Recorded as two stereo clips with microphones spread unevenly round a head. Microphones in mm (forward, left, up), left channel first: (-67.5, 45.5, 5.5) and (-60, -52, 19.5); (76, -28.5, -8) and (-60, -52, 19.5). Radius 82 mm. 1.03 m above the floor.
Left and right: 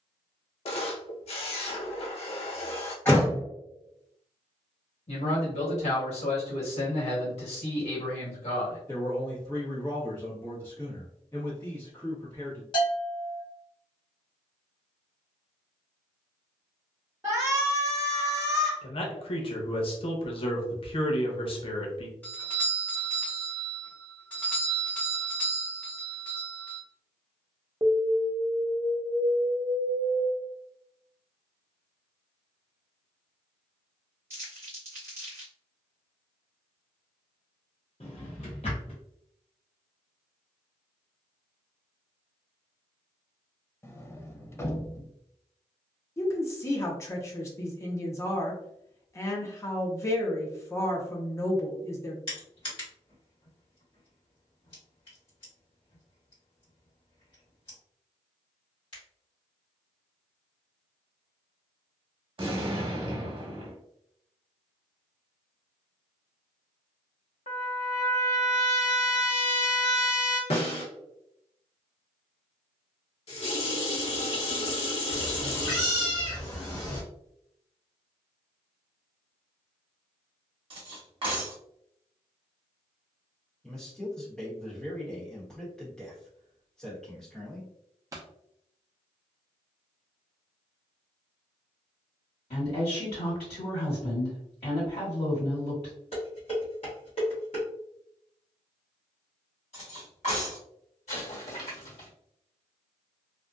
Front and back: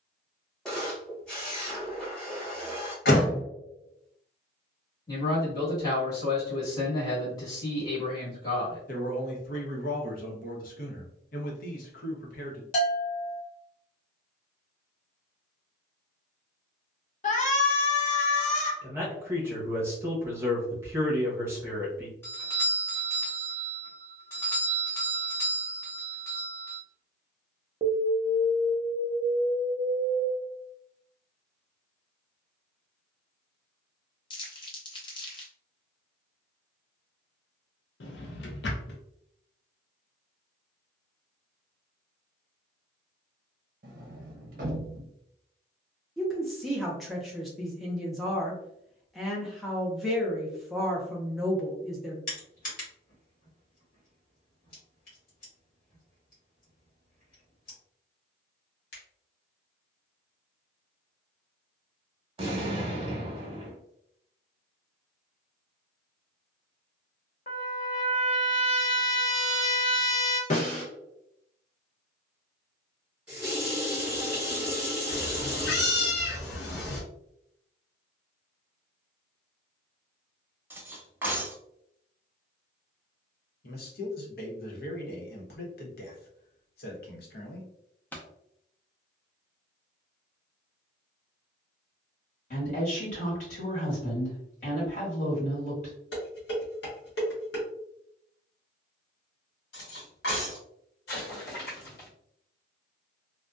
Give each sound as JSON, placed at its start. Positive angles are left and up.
{"t": 0.7, "sound": "a camera shutter", "azimuth_deg": 90, "distance_m": 0.7}
{"t": 3.0, "sound": "a door slam", "azimuth_deg": 20, "distance_m": 1.2}
{"t": 5.1, "sound": "a man speaking", "azimuth_deg": 80, "distance_m": 1.2}
{"t": 8.9, "sound": "a man speaking", "azimuth_deg": 25, "distance_m": 0.9}
{"t": 12.7, "sound": "a bell", "azimuth_deg": 55, "distance_m": 0.7}
{"t": 17.2, "sound": "a shout", "azimuth_deg": -15, "distance_m": 1.0}
{"t": 18.8, "sound": "a man speaking", "azimuth_deg": 110, "distance_m": 0.8}
{"t": 22.2, "sound": "a doorbell", "azimuth_deg": 45, "distance_m": 0.8}
{"t": 27.8, "sound": "an alarm", "azimuth_deg": -135, "distance_m": 0.6}
{"t": 34.3, "sound": "crumpling", "azimuth_deg": -15, "distance_m": 0.8}
{"t": 38.0, "sound": "a drawer", "azimuth_deg": 35, "distance_m": 0.6}
{"t": 43.8, "sound": "a sliding door", "azimuth_deg": 155, "distance_m": 0.6}
{"t": 46.2, "sound": "a woman speaking", "azimuth_deg": 85, "distance_m": 0.6}
{"t": 52.3, "sound": "crushing", "azimuth_deg": 45, "distance_m": 1.4}
{"t": 58.9, "sound": "a finger snap", "azimuth_deg": 35, "distance_m": 1.4}
{"t": 62.4, "sound": "an explosion", "azimuth_deg": -120, "distance_m": 0.9}
{"t": 67.5, "sound": "a trumpet", "azimuth_deg": 60, "distance_m": 0.7}
{"t": 70.5, "sound": "a snare drum", "azimuth_deg": 55, "distance_m": 0.6}
{"t": 73.3, "sound": "a running tap", "azimuth_deg": 105, "distance_m": 1.0}
{"t": 75.1, "sound": "a cat meowing", "azimuth_deg": 30, "distance_m": 0.6}
{"t": 80.7, "sound": "cutlery clinking", "azimuth_deg": -100, "distance_m": 0.8}
{"t": 83.6, "sound": "a man speaking", "azimuth_deg": 10, "distance_m": 0.9}
{"t": 88.1, "sound": "a pop", "azimuth_deg": -40, "distance_m": 0.6}
{"t": 92.5, "sound": "a woman speaking", "azimuth_deg": 50, "distance_m": 1.5}
{"t": 96.1, "sound": "dishes clattering", "azimuth_deg": 35, "distance_m": 1.0}
{"t": 99.7, "sound": "cutlery clinking", "azimuth_deg": 40, "distance_m": 1.5}
{"t": 101.1, "sound": "an explosion", "azimuth_deg": 50, "distance_m": 1.4}